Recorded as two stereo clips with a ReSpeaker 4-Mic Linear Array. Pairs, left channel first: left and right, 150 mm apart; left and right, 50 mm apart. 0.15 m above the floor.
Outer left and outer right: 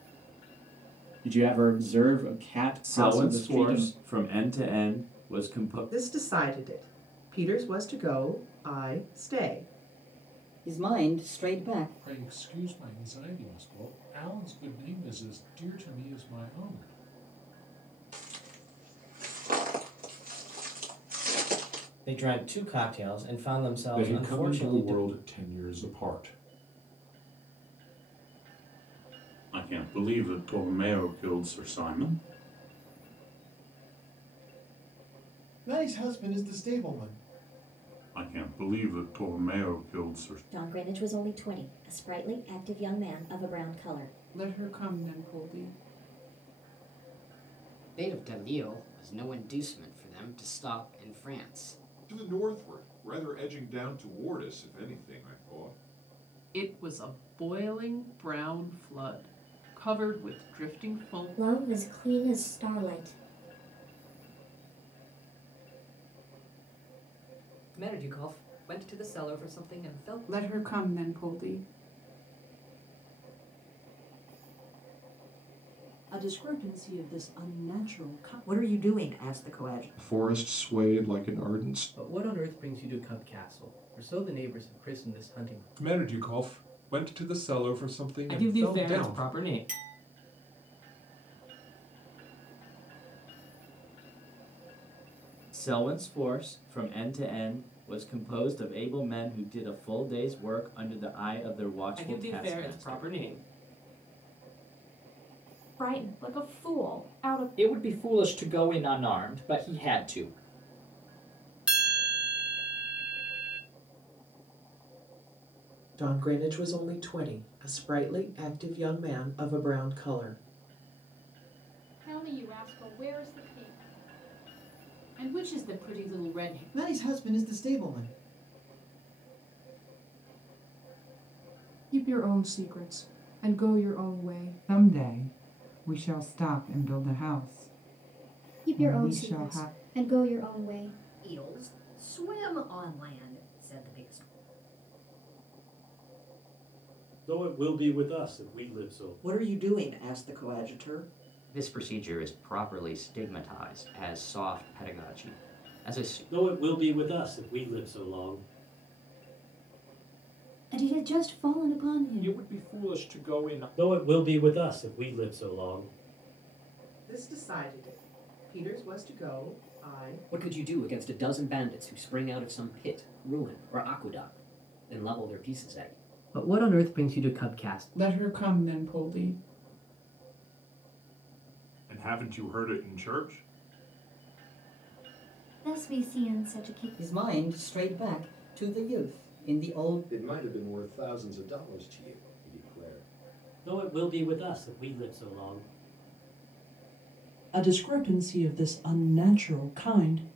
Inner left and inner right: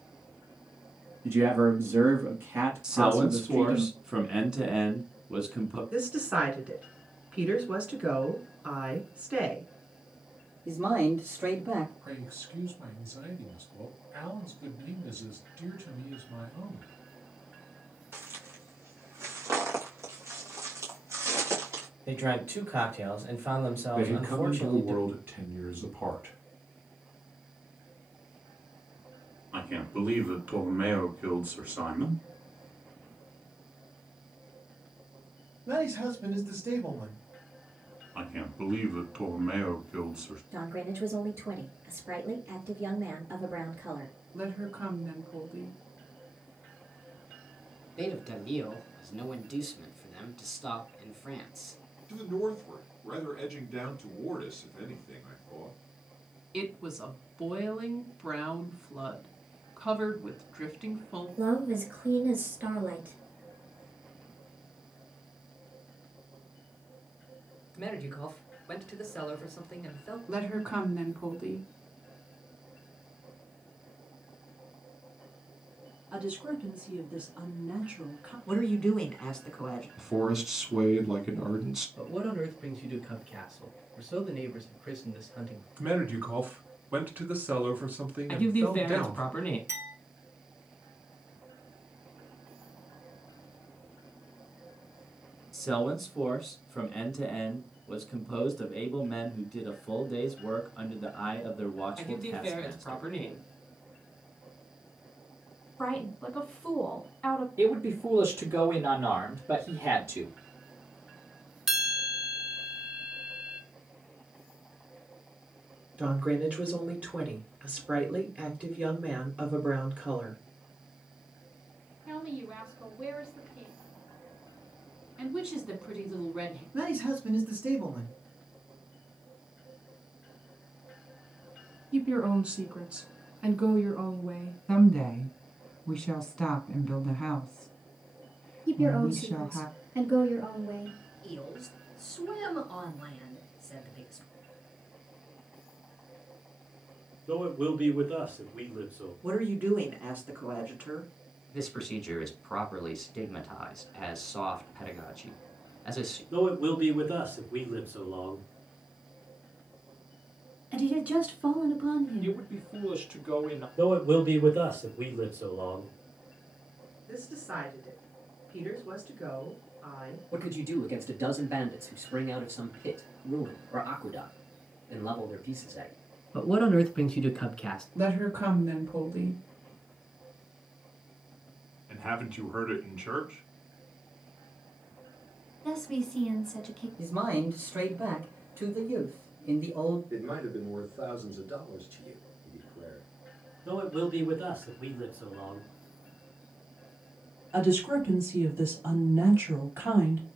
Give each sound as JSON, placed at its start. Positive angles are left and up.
{"t": 1.2, "sound": "a man speaking", "side_deg": -60, "distance_m": 2.5}
{"t": 2.8, "sound": "a man speaking", "side_deg": -15, "distance_m": 1.1}
{"t": 5.9, "sound": "a woman speaking", "side_deg": -25, "distance_m": 1.5}
{"t": 10.7, "sound": "a man speaking", "side_deg": -55, "distance_m": 2.5}
{"t": 12.0, "sound": "a man speaking", "side_deg": -60, "distance_m": 3.0}
{"t": 18.1, "sound": "footsteps", "side_deg": -55, "distance_m": 2.5}
{"t": 22.1, "sound": "a man speaking", "side_deg": -55, "distance_m": 2.5}
{"t": 23.9, "sound": "a man speaking", "side_deg": -45, "distance_m": 3.0}
{"t": 29.5, "sound": "a man speaking", "side_deg": -40, "distance_m": 2.0}
{"t": 35.7, "sound": "a man speaking", "side_deg": -60, "distance_m": 3.0}
{"t": 38.1, "sound": "a man speaking", "side_deg": -15, "distance_m": 1.1}
{"t": 40.5, "sound": "a woman speaking", "side_deg": -50, "distance_m": 3.0}
{"t": 44.3, "sound": "a woman speaking", "side_deg": -40, "distance_m": 1.5}
{"t": 48.0, "sound": "a man speaking", "side_deg": 5, "distance_m": 1.1}
{"t": 52.1, "sound": "a man speaking", "side_deg": -5, "distance_m": 1.3}
{"t": 56.5, "sound": "a woman speaking", "side_deg": -10, "distance_m": 1.0}
{"t": 61.4, "sound": "a woman speaking", "side_deg": -40, "distance_m": 2.5}
{"t": 67.7, "sound": "a man speaking", "side_deg": 0, "distance_m": 1.4}
{"t": 70.3, "sound": "a woman speaking", "side_deg": -20, "distance_m": 1.0}
{"t": 76.1, "sound": "a woman speaking", "side_deg": -25, "distance_m": 1.3}
{"t": 78.5, "sound": "a woman speaking", "side_deg": 15, "distance_m": 1.1}
{"t": 80.0, "sound": "a man speaking", "side_deg": -5, "distance_m": 1.0}
{"t": 82.0, "sound": "a man speaking", "side_deg": -15, "distance_m": 2.0}
{"t": 85.8, "sound": "a man speaking", "side_deg": -35, "distance_m": 1.3}
{"t": 88.3, "sound": "a man speaking", "side_deg": 30, "distance_m": 1.1}
{"t": 89.7, "sound": "a clink", "side_deg": -70, "distance_m": 2.0}
{"t": 95.5, "sound": "a man speaking", "side_deg": 5, "distance_m": 1.1}
{"t": 102.0, "sound": "a man speaking", "side_deg": 15, "distance_m": 1.6}
{"t": 105.8, "sound": "a woman speaking", "side_deg": 15, "distance_m": 1.2}
{"t": 107.6, "sound": "a man speaking", "side_deg": -60, "distance_m": 3.0}
{"t": 111.7, "sound": "a bell", "side_deg": -10, "distance_m": 0.7}
{"t": 116.0, "sound": "a woman speaking", "side_deg": -30, "distance_m": 2.0}
{"t": 122.1, "sound": "a woman speaking", "side_deg": -20, "distance_m": 1.6}
{"t": 125.2, "sound": "a woman speaking", "side_deg": -15, "distance_m": 1.5}
{"t": 126.7, "sound": "a man speaking", "side_deg": -35, "distance_m": 2.0}
{"t": 131.9, "sound": "a woman speaking", "side_deg": -25, "distance_m": 1.3}
{"t": 134.7, "sound": "a woman speaking", "side_deg": 10, "distance_m": 1.4}
{"t": 138.7, "sound": "a woman speaking", "side_deg": -60, "distance_m": 3.0}
{"t": 141.2, "sound": "a woman speaking", "side_deg": 10, "distance_m": 1.4}
{"t": 147.3, "sound": "a man speaking", "side_deg": -30, "distance_m": 1.9}
{"t": 149.2, "sound": "a woman speaking", "side_deg": -40, "distance_m": 2.0}
{"t": 151.5, "sound": "a man speaking", "side_deg": 10, "distance_m": 1.0}
{"t": 156.3, "sound": "a man speaking", "side_deg": -45, "distance_m": 2.5}
{"t": 160.7, "sound": "a woman speaking", "side_deg": -30, "distance_m": 1.4}
{"t": 162.2, "sound": "a man speaking", "side_deg": -25, "distance_m": 1.1}
{"t": 163.8, "sound": "a man speaking", "side_deg": -55, "distance_m": 2.5}
{"t": 167.1, "sound": "a woman speaking", "side_deg": -30, "distance_m": 1.9}
{"t": 170.3, "sound": "a man speaking", "side_deg": -65, "distance_m": 2.5}
{"t": 176.3, "sound": "a man speaking", "side_deg": 5, "distance_m": 1.5}
{"t": 177.9, "sound": "a woman speaking", "side_deg": -60, "distance_m": 3.0}
{"t": 181.9, "sound": "a man speaking", "side_deg": -20, "distance_m": 1.0}
{"t": 185.6, "sound": "a woman speaking", "side_deg": 10, "distance_m": 1.2}
{"t": 187.0, "sound": "a man speaking", "side_deg": -50, "distance_m": 2.5}
{"t": 190.1, "sound": "a man speaking", "side_deg": -50, "distance_m": 2.5}
{"t": 193.7, "sound": "a man speaking", "side_deg": -40, "distance_m": 2.0}
{"t": 197.5, "sound": "a woman speaking", "side_deg": -55, "distance_m": 3.0}